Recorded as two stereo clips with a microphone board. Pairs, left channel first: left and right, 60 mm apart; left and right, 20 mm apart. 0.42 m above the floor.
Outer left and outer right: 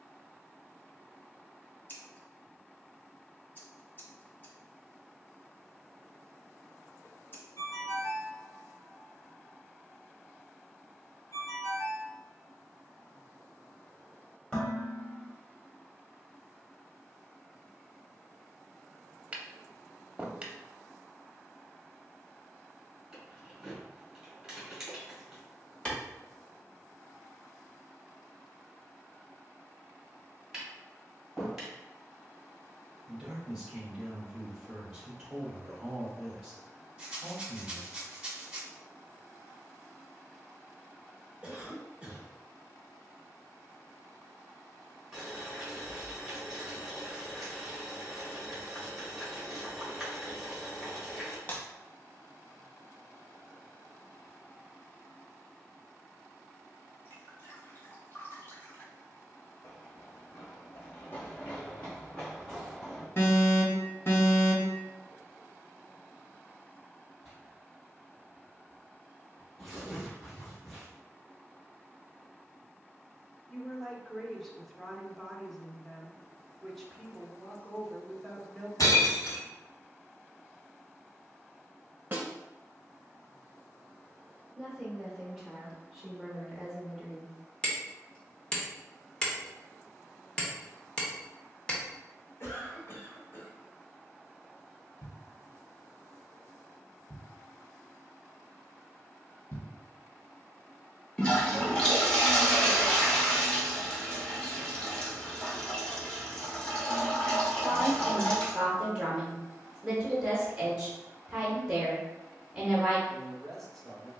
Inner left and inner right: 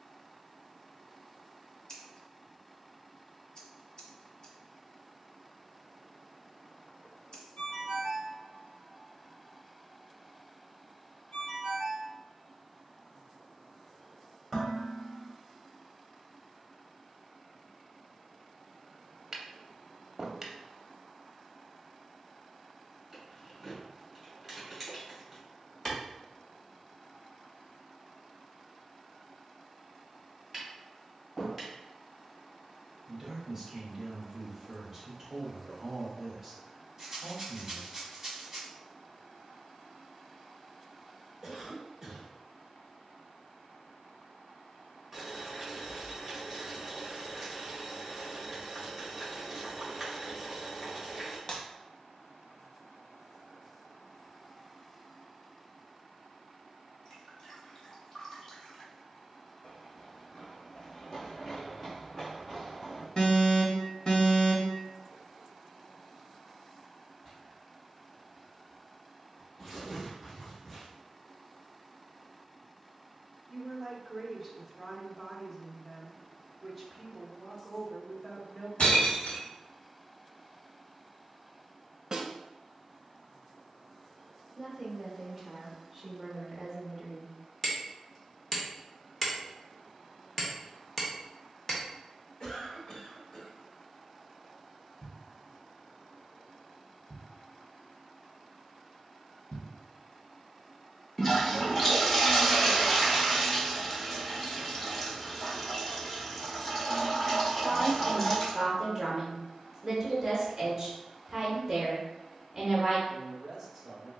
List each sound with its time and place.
1.9 s scissors: 35° left (ahead or behind), 0.8 m
7.6 s a ringtone: 70° left (ahead or behind), 1.1 m
14.5 s dishes clattering: 10° left (ahead or behind), 1.4 m
19.3 s tapping: 20° right (ahead or behind), 0.5 m
23.1 s keys jangling: 5° right (ahead or behind), 1.8 m
25.9 s a clap: 20° left (ahead or behind), 1.0 m
30.5 s tapping: 5° right (ahead or behind), 1.7 m
33.1 s a man speaking: 5° left (ahead or behind), 1.8 m
37.0 s a rattle: 15° right (ahead or behind), 1.6 m
41.4 s a cough: 15° right (ahead or behind), 2.0 m
45.1 s boiling: centre (ahead or behind), 1.8 m
51.5 s breaking glass: 35° left (ahead or behind), 0.7 m
57.0 s dripping: 40° left (ahead or behind), 1.6 m
59.6 s running footsteps: 70° left (ahead or behind), 1.2 m; by 63.1 s centre (ahead or behind), 2 m
63.2 s an alarm: 40° left (ahead or behind), 1.0 m
67.2 s tearing paper: 5° left (ahead or behind), 1.8 m
73.5 s a woman speaking: 5° left (ahead or behind), 0.7 m
78.8 s breaking glass: 80° left, 0.9 m
82.1 s a snare drum: 35° right (ahead or behind), 0.8 m
84.5 s a woman speaking: centre (ahead or behind), 1.4 m
87.6 s hammering: 20° left (ahead or behind), 0.8 m
92.4 s a cough: 45° left (ahead or behind), 1.5 m
95.0 s a thud: 40° left (ahead or behind), 1.6 m
101.2 s a toilet flushing: 15° left (ahead or behind), 1.0 m
107.6 s a woman speaking: 15° right (ahead or behind), 0.9 m
113.1 s a man speaking: 5° left (ahead or behind), 0.8 m